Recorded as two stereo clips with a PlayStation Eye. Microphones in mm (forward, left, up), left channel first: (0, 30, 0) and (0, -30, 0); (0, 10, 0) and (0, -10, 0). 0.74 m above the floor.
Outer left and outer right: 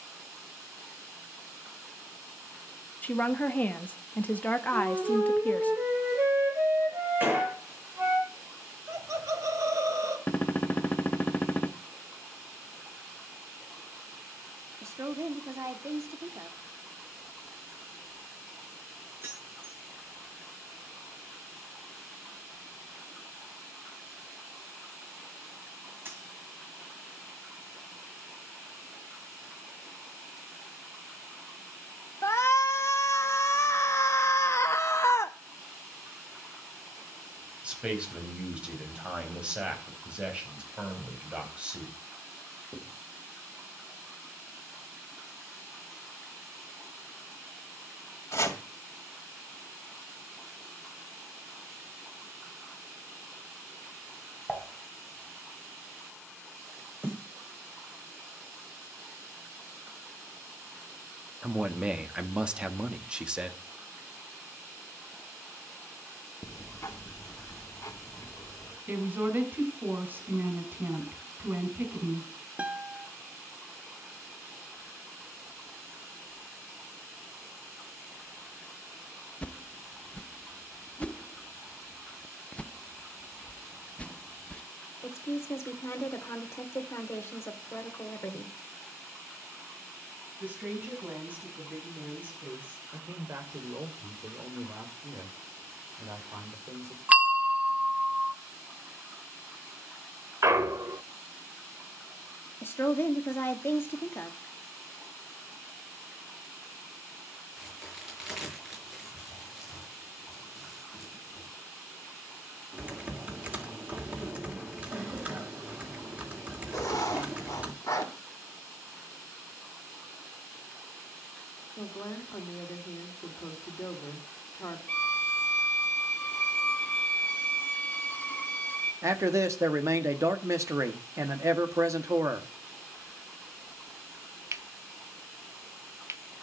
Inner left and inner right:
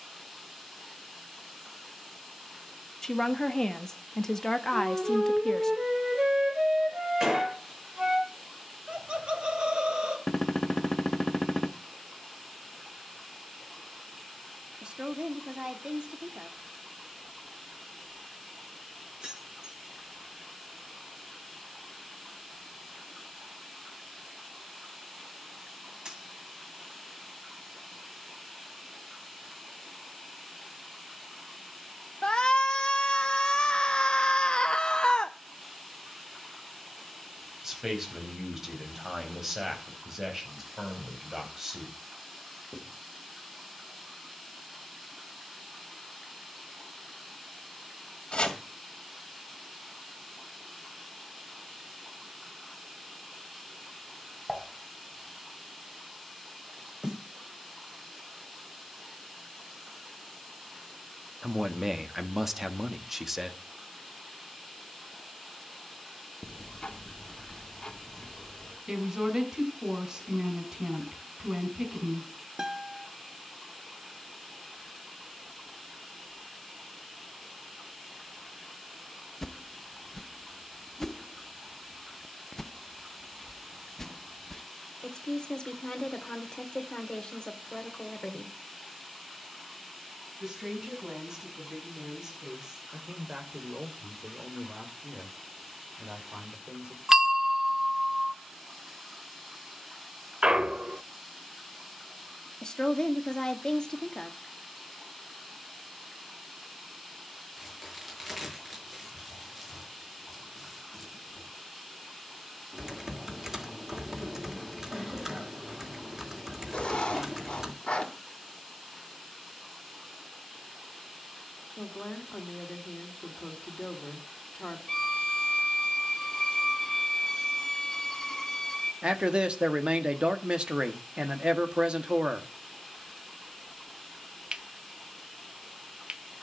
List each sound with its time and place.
3.0 s a woman speaking: 25° left (ahead or behind), 1.2 m
4.7 s a flute: 45° right (ahead or behind), 7 m
7.2 s a gunshot: 35° right (ahead or behind), 9.5 m
8.9 s laughter: 65° right (ahead or behind), 3.5 m
10.3 s a gunshot: 25° left (ahead or behind), 0.8 m
14.8 s a woman speaking: 50° right (ahead or behind), 1.6 m
19.2 s keys jangling: 40° right (ahead or behind), 6 m
26.1 s a dropped coin: 40° right (ahead or behind), 2.5 m
32.2 s a shout: 50° left (ahead or behind), 0.6 m
37.6 s a man speaking: 20° right (ahead or behind), 4 m
42.7 s writing: 25° right (ahead or behind), 6.5 m
48.3 s chopping: 55° left (ahead or behind), 2.5 m
54.5 s dishes clattering: 5° left (ahead or behind), 3.5 m
57.0 s a snare drum: 35° right (ahead or behind), 9 m
61.4 s a man speaking: 15° right (ahead or behind), 1.4 m
66.4 s ticking: 60° left (ahead or behind), 1.9 m
68.9 s a woman speaking: 35° right (ahead or behind), 3.5 m
72.6 s a guitar: 25° right (ahead or behind), 1.4 m
79.4 s a whoosh: 20° left (ahead or behind), 0.5 m
85.0 s a woman speaking: 50° left (ahead or behind), 2 m
90.4 s a woman speaking: 30° right (ahead or behind), 4.5 m
92.9 s a man speaking: 55° right (ahead or behind), 3.5 m
97.1 s a bell: 25° right (ahead or behind), 0.8 m
100.4 s a clunk: 60° right (ahead or behind), 0.7 m
102.6 s a woman speaking: 40° left (ahead or behind), 1.7 m
107.6 s a crack: 10° right (ahead or behind), 6 m
112.7 s typing on a keyboard: 25° right (ahead or behind), 2.5 m
116.7 s writing: 70° left (ahead or behind), 2 m
121.8 s a woman speaking: 55° left (ahead or behind), 3 m
124.9 s a violin: 25° left (ahead or behind), 3 m
129.0 s a man speaking: 55° right (ahead or behind), 1.4 m
134.5 s cutlery clinking: 50° right (ahead or behind), 0.6 m